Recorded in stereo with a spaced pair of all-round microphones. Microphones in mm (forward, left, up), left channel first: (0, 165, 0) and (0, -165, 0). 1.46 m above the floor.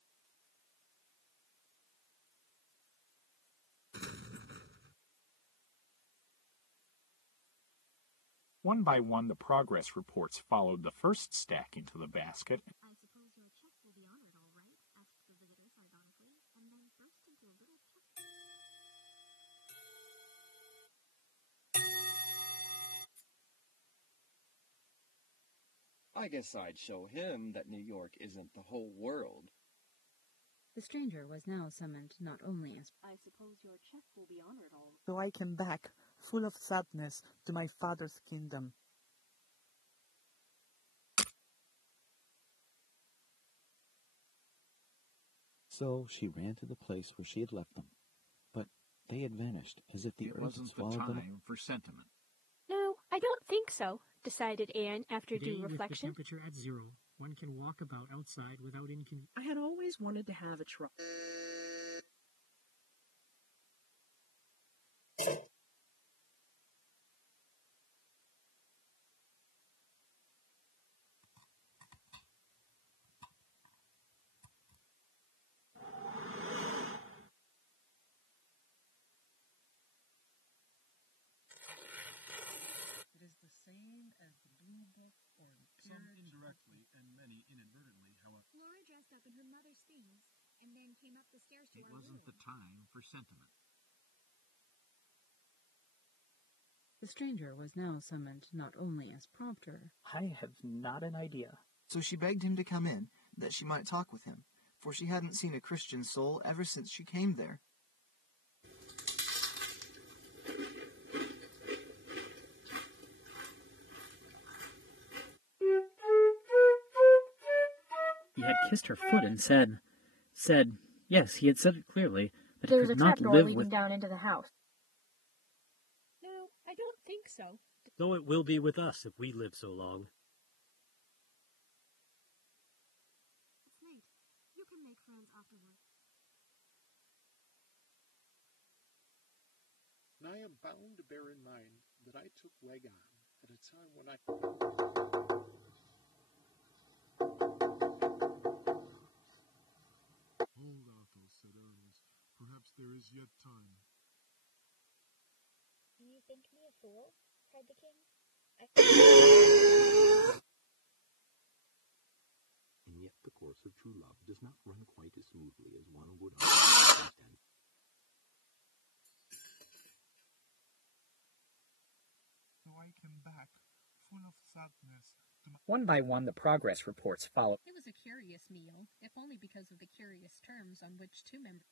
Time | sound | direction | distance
3.9 | an explosion | 35° right (ahead or behind) | ?
8.6 | a man speaking | 75° left (ahead or behind) | ?
12.8 | a woman speaking | 60° right (ahead or behind) | ?
18.2 | a bell | 30° left (ahead or behind) | ?
21.7 | a bell | 25° right (ahead or behind) | ?
23.2 | a rattle | 60° left (ahead or behind) | ?
26.1 | a woman speaking | 25° left (ahead or behind) | ?
30.8 | a woman speaking | 30° left (ahead or behind) | ?
33.0 | a woman speaking | 85° right | ?
35.1 | a man speaking | 10° left (ahead or behind) | ?
41.2 | breaking glass | 60° right (ahead or behind) | ?
45.7 | a man speaking | 20° left (ahead or behind) | ?
50.2 | a man speaking | 65° right (ahead or behind) | ?
52.7 | a woman speaking | 5° right (ahead or behind) | ?
55.3 | a man speaking | 40° right (ahead or behind) | ?
59.4 | a woman speaking | 45° right (ahead or behind) | ?
61.0 | a buzzer | 45° right (ahead or behind) | ?
65.2 | a door slam | 25° left (ahead or behind) | ?
71.2 | chopping | 65° right (ahead or behind) | ?
75.8 | a whoosh | 40° right (ahead or behind) | ?
81.5 | tearing paper | 5° right (ahead or behind) | ?
83.1 | a woman speaking | 35° left (ahead or behind) | ?
85.8 | a man speaking | 45° right (ahead or behind) | ?
88.5 | a woman speaking | 25° right (ahead or behind) | ?
91.7 | a man speaking | 60° right (ahead or behind) | ?
97.0 | a woman speaking | 35° left (ahead or behind) | ?
100.0 | a man speaking | 15° left (ahead or behind) | ?
101.9 | a man speaking | 75° left (ahead or behind) | ?
108.6 | chewing | 35° right (ahead or behind) | ?
115.6 | a flute | 5° left (ahead or behind) | ?
118.4 | a man speaking | 40° left (ahead or behind) | ?
122.7 | a woman speaking | 10° right (ahead or behind) | ?
126.2 | a woman speaking | 25° right (ahead or behind) | ?
128.0 | a man speaking | 45° left (ahead or behind) | ?
133.7 | a woman speaking | 60° right (ahead or behind) | ?
140.2 | a man speaking | 30° left (ahead or behind) | ?
144.3 | knocking | 10° right (ahead or behind) | ?
150.6 | a man speaking | 85° right | ?
156.0 | a woman speaking | 20° left (ahead or behind) | ?
158.8 | breathing | 60° right (ahead or behind) | ?
162.9 | a man speaking | 85° right | ?
166.4 | a drill | 45° left (ahead or behind) | ?
169.1 | cutlery clinking | 25° left (ahead or behind) | ?
172.7 | a man speaking | 70° right (ahead or behind) | ?
175.7 | a man speaking | 30° right (ahead or behind) | ?
177.7 | a woman speaking | 30° left (ahead or behind) | ?